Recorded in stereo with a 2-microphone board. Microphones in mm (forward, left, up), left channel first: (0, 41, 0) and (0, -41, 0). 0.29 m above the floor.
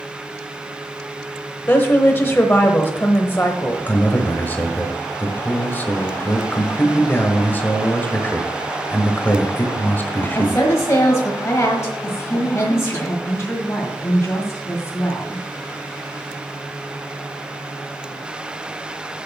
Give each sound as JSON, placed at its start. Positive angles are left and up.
{"t": 1.7, "sound": "a woman speaking", "side_deg": 25, "distance_m": 1.0}
{"t": 3.9, "sound": "a man speaking", "side_deg": 25, "distance_m": 1.3}
{"t": 10.3, "sound": "a woman speaking", "side_deg": 35, "distance_m": 1.3}
{"t": 12.0, "sound": "a woman speaking", "side_deg": 35, "distance_m": 2.0}